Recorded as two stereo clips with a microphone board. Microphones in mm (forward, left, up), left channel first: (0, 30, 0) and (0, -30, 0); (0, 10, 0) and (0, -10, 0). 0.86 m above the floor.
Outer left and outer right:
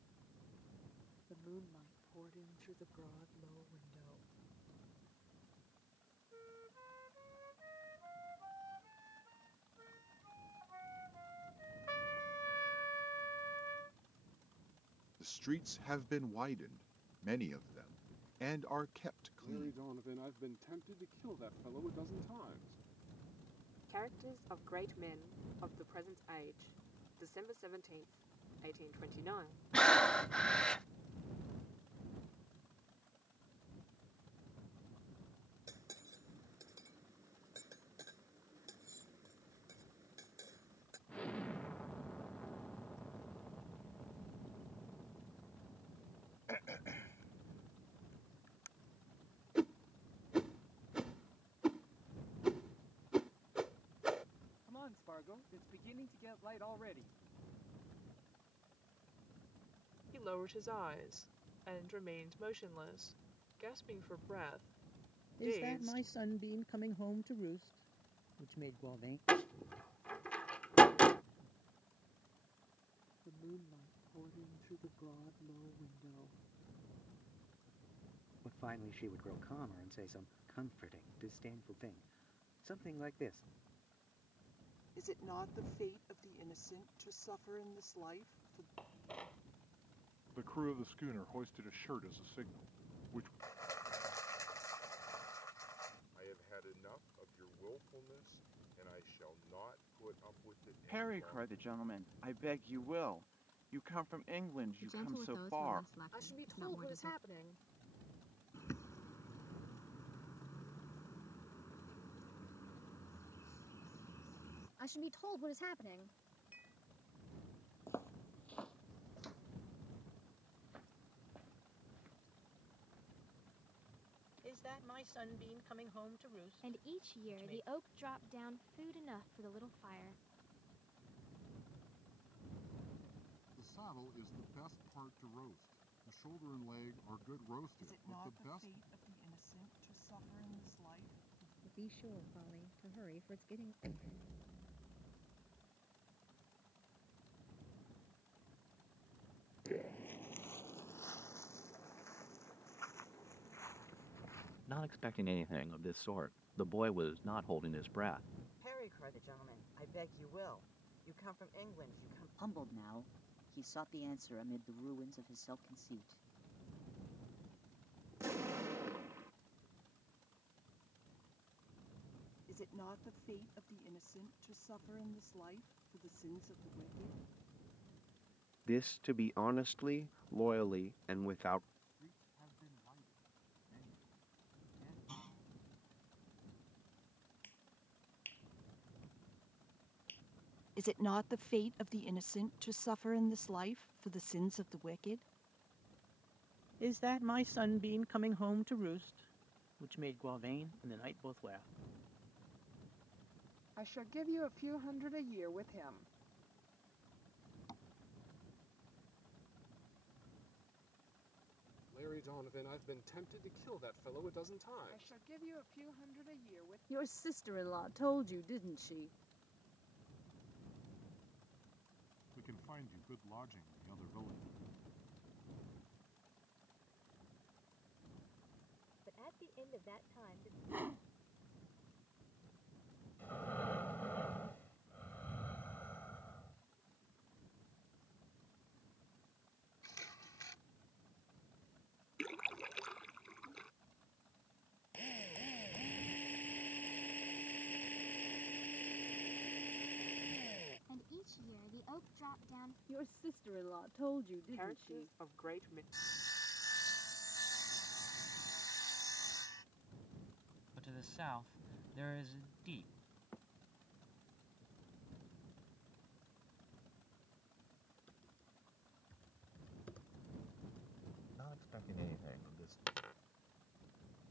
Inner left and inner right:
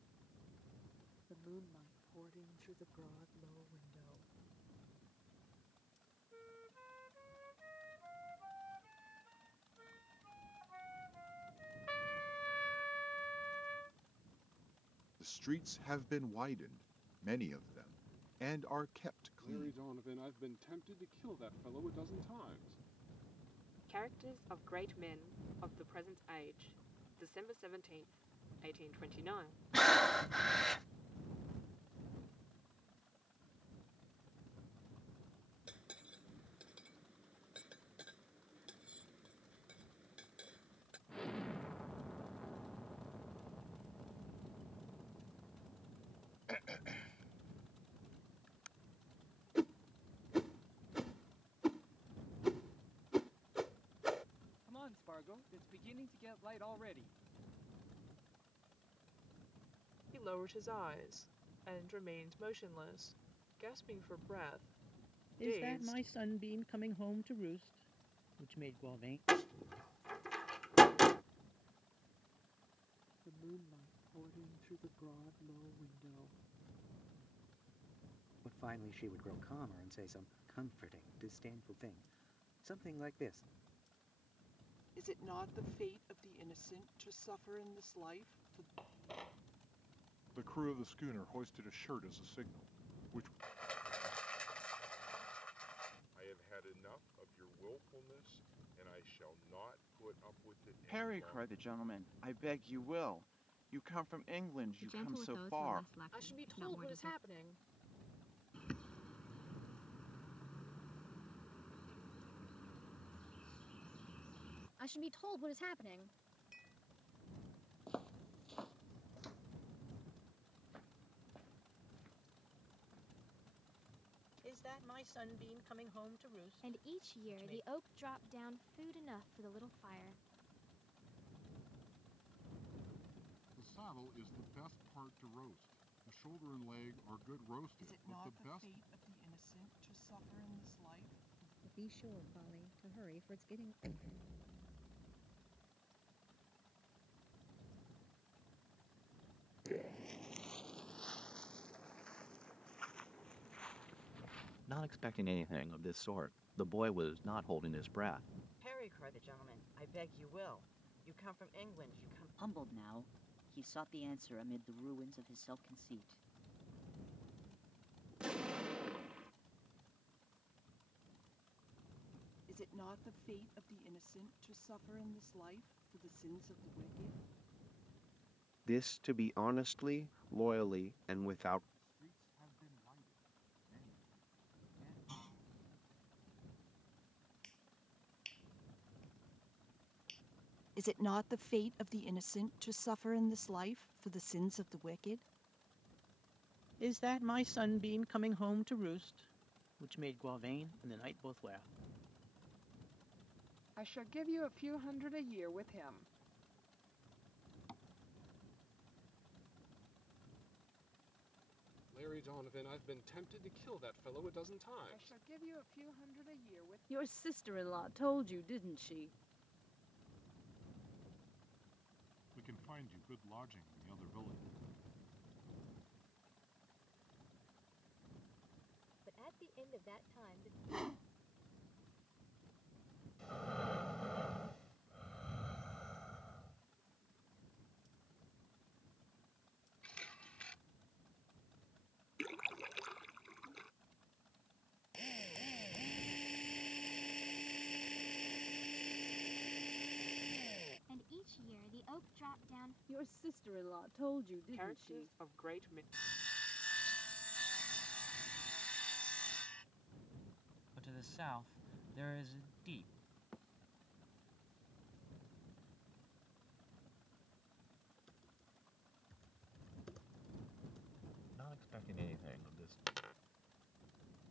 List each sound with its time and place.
1.3 s a woman speaking: 25° left (ahead or behind); by 4.3 s centre (ahead or behind)
6.3 s a flute: 75° right (ahead or behind)
11.9 s a trumpet: 60° left (ahead or behind)
15.2 s a man speaking: centre (ahead or behind)
19.4 s a man speaking: 65° right (ahead or behind)
23.9 s a woman speaking: 70° right (ahead or behind)
29.7 s breathing: 15° left (ahead or behind)
35.7 s cutlery clinking: 65° right (ahead or behind)
41.1 s an explosion: 20° left (ahead or behind)
46.5 s throat clearing: 50° left (ahead or behind)
49.5 s a whoosh: 15° right (ahead or behind)
54.7 s a man speaking: 50° left (ahead or behind)
60.1 s a woman speaking: 10° right (ahead or behind)
65.4 s a man speaking: 85° left
69.3 s a door slam: 20° left (ahead or behind)
73.2 s a woman speaking: 75° left (ahead or behind)
78.4 s a man speaking: 20° left (ahead or behind)
85.0 s a woman speaking: 60° left (ahead or behind)
88.8 s dishes clattering: 15° left (ahead or behind)
90.4 s a man speaking: 25° right (ahead or behind)
93.4 s crushing: 70° left (ahead or behind)
96.2 s a man speaking: 70° left (ahead or behind)
100.9 s a woman speaking: 35° right (ahead or behind)
104.8 s a woman speaking: 75° left (ahead or behind)
106.1 s a woman speaking: 60° left (ahead or behind)
108.5 s a bird: 50° left (ahead or behind)
114.8 s a woman speaking: 60° left (ahead or behind)
116.5 s a clink: 30° right (ahead or behind)
117.9 s footsteps: 50° left (ahead or behind); by 124.5 s 25° right (ahead or behind)
124.4 s a man speaking: 15° right (ahead or behind)
126.6 s a woman speaking: 20° right (ahead or behind)
133.6 s a man speaking: 70° left (ahead or behind)
137.8 s a woman speaking: 45° left (ahead or behind)
141.6 s a woman speaking: 25° left (ahead or behind)
143.8 s an explosion: 20° left (ahead or behind)
149.7 s footsteps: 20° left (ahead or behind); by 154.6 s 50° left (ahead or behind)
154.7 s a man speaking: 25° left (ahead or behind)
158.6 s a woman speaking: 70° left (ahead or behind)
162.4 s a man speaking: 70° left (ahead or behind)
168.1 s an explosion: 55° right (ahead or behind)
172.5 s a woman speaking: 50° left (ahead or behind)
178.7 s a man speaking: 25° left (ahead or behind)
181.7 s a man speaking: 35° left (ahead or behind)
185.1 s a clunk: 15° left (ahead or behind)
187.4 s a finger snap: 35° left (ahead or behind)
190.8 s a woman speaking: 15° left (ahead or behind)
196.8 s a man speaking: 35° right (ahead or behind)
203.8 s a woman speaking: 65° right (ahead or behind)
207.7 s tapping: 75° left (ahead or behind)
211.9 s a man speaking: 65° left (ahead or behind)
214.9 s a woman speaking: centre (ahead or behind)
216.9 s a woman speaking: 65° left (ahead or behind)
222.3 s a man speaking: 55° left (ahead or behind)
229.1 s a woman speaking: 40° left (ahead or behind)
230.7 s a whoosh: 35° right (ahead or behind)
233.2 s breathing: 35° left (ahead or behind)
239.8 s a camera shutter: 75° left (ahead or behind)
242.2 s a splash: 10° left (ahead or behind)
244.9 s a drill: 30° left (ahead or behind)
250.9 s a woman speaking: 70° left (ahead or behind)
252.9 s a woman speaking: 30° left (ahead or behind)
254.5 s a woman speaking: 50° left (ahead or behind)
255.9 s sawing: 85° left
260.8 s a man speaking: 10° right (ahead or behind)
263.3 s a thud: 30° left (ahead or behind)
268.1 s typing on a keyboard: 25° left (ahead or behind)
271.4 s a man speaking: 75° left (ahead or behind)
272.9 s a dropped coin: 20° left (ahead or behind)